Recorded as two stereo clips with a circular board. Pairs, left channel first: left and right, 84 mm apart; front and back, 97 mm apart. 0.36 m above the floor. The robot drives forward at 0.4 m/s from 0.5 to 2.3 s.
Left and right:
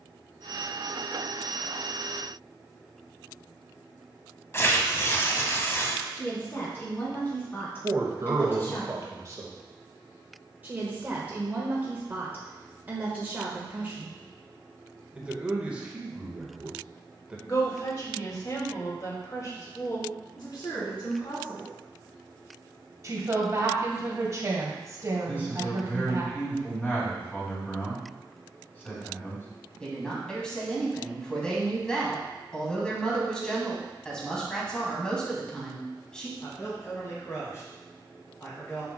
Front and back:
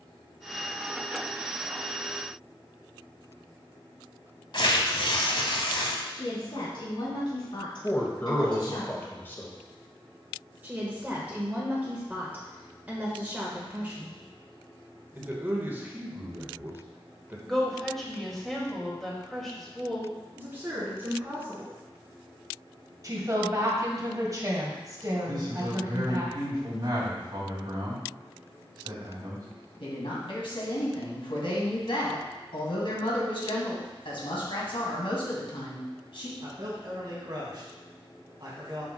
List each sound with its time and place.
4.5 s tearing paper: 30° left, 0.9 m
6.1 s a woman speaking: 30° left, 3 m
7.8 s a man speaking: 60° right, 1.6 m
10.6 s a woman speaking: 130° right, 1.2 m
15.1 s a man speaking: 145° right, 1.2 m
17.5 s a woman speaking: 85° left, 1.7 m
20.4 s a woman speaking: 115° left, 3 m
23.0 s a woman speaking: 135° right, 1.5 m
25.3 s a man speaking: 150° left, 2.5 m
29.8 s a woman speaking: 10° left, 2 m
36.4 s a man speaking: 140° left, 2.5 m